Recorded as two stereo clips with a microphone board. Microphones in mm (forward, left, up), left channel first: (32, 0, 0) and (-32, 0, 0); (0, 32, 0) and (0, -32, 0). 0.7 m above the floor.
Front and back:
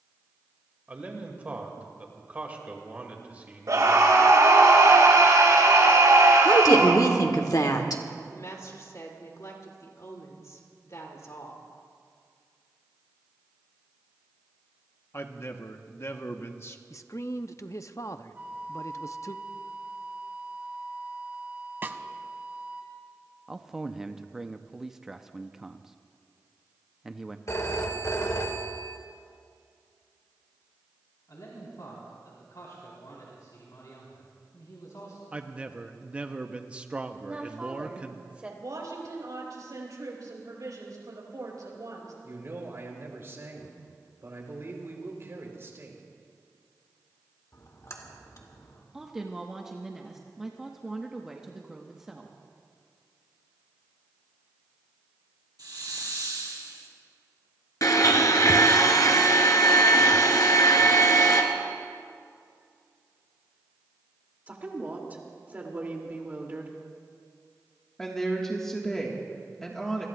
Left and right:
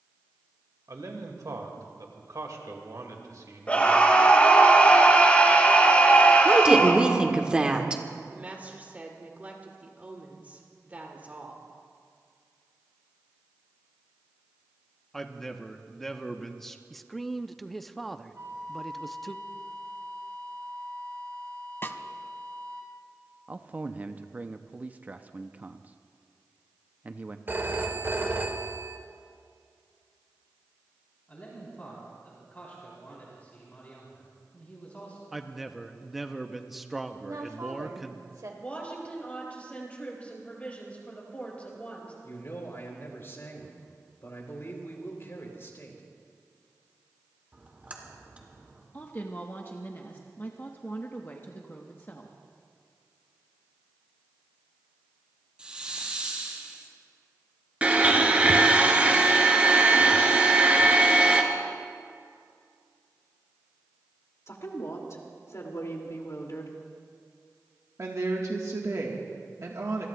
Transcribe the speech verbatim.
Olenin thought that Lukashka wanted to see Naomi happy. Why didn't we think of that? The master said neglect of the omens, that is all. I've never, never been... He screamed to his father, but it was too... I'll phone him to bring a police dress when he comes. And he went... Olenin thought that Lukashka wanted to see Maryanka, and he was also... I've never, never been stronger and more con... said Washington ought to send troops and provisions for the forts at once. You know I am never sanguine, but I believe we will carry the state. Often while watching The Nest, my thoughts wandered away to the grove itself. Second what? Said William, bewildered. And there it is today, and on it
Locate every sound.
0.9 s a man speaking: 115° right, 2.5 m
3.7 s a scream: 155° left, 4 m
6.5 s a woman speaking: 15° right, 1.6 m
8.3 s a woman speaking: 30° right, 2.5 m
15.1 s a man speaking: 10° left, 1.0 m
16.9 s a man speaking: 5° left, 0.6 m
18.4 s a flute: 115° right, 3.5 m
21.8 s a snare drum: 130° left, 0.8 m
23.5 s a man speaking: 105° right, 0.6 m
27.5 s a phone ringing: 35° right, 1.5 m
31.3 s a man speaking: 25° left, 4 m
35.3 s a man speaking: 170° right, 0.7 m
37.2 s a woman speaking: 110° right, 3 m
38.6 s a woman speaking: 160° left, 4.5 m
42.2 s a man speaking: 135° left, 3.5 m
47.5 s a splash: 25° right, 2.5 m
48.9 s a woman speaking: 105° left, 1.1 m
55.6 s a hiss: 165° right, 3 m
57.8 s a blender: 25° right, 1.6 m
64.5 s a woman speaking: 120° left, 2.5 m
68.0 s a woman speaking: 80° right, 1.5 m